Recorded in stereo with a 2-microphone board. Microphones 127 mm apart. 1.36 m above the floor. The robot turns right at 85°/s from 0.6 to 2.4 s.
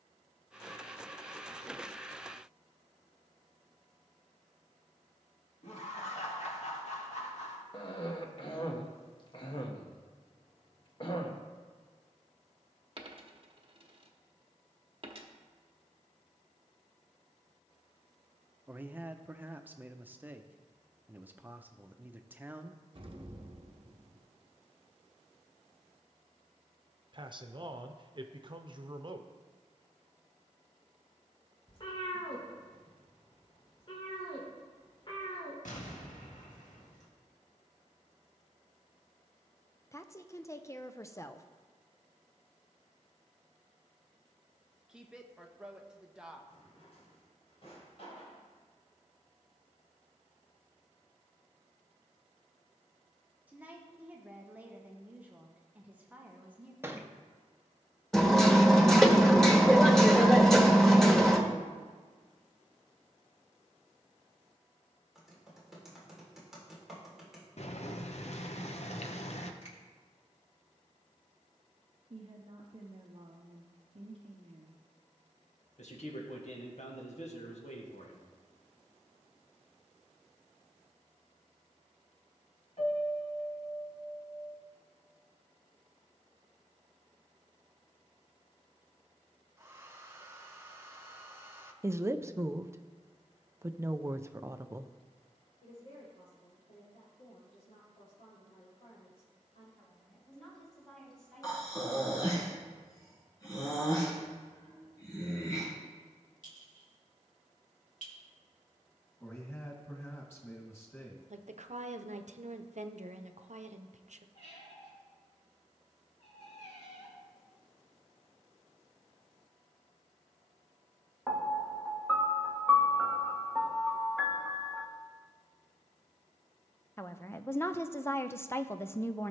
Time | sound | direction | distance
5.6 | laughter | 60° left (ahead or behind) | 2 m
7.7 | a cough | 40° left (ahead or behind) | 1.5 m
13.0 | a dropped coin | 45° right (ahead or behind) | 1.2 m
18.7 | a man speaking | 15° right (ahead or behind) | 0.6 m
22.9 | an explosion | 45° right (ahead or behind) | 0.9 m
27.1 | a man speaking | 40° right (ahead or behind) | 0.8 m
31.7 | a cat meowing | 45° left (ahead or behind) | 2.5 m
35.6 | an explosion | 85° left | 1.8 m
39.9 | a woman speaking | 25° left (ahead or behind) | 0.6 m
44.9 | a woman speaking | 5° right (ahead or behind) | 1.1 m
46.5 | a drawer | 55° left (ahead or behind) | 3 m
53.5 | a woman speaking | 15° right (ahead or behind) | 1.2 m
56.8 | a thud | 20° right (ahead or behind) | 0.9 m
58.1 | hammering | 5° left (ahead or behind) | 1.2 m
65.2 | typing on a keyboard | 5° right (ahead or behind) | 3 m
67.6 | boiling | 60° left (ahead or behind) | 0.8 m
69.6 | a finger snap | 60° left (ahead or behind) | 3 m
72.1 | a woman speaking | 50° right (ahead or behind) | 0.9 m
75.8 | a man speaking | 65° left (ahead or behind) | 1.9 m
82.8 | a piano | 65° left (ahead or behind) | 2.5 m
89.6 | a hair dryer | 20° right (ahead or behind) | 0.9 m
91.8 | a woman speaking | 20° right (ahead or behind) | 0.5 m
95.6 | a woman speaking | 85° left | 3 m
99.8 | a woman speaking | 5° left (ahead or behind) | 4 m
101.4 | breathing | 30° left (ahead or behind) | 5 m
106.4 | a clink | 75° left (ahead or behind) | 2 m
109.2 | a man speaking | 20° left (ahead or behind) | 2.5 m
111.3 | a woman speaking | 70° right (ahead or behind) | 0.7 m
114.3 | a squeak | 65° left (ahead or behind) | 4.5 m
121.3 | a piano | 5° right (ahead or behind) | 1.2 m
127.0 | a woman speaking | 20° left (ahead or behind) | 0.5 m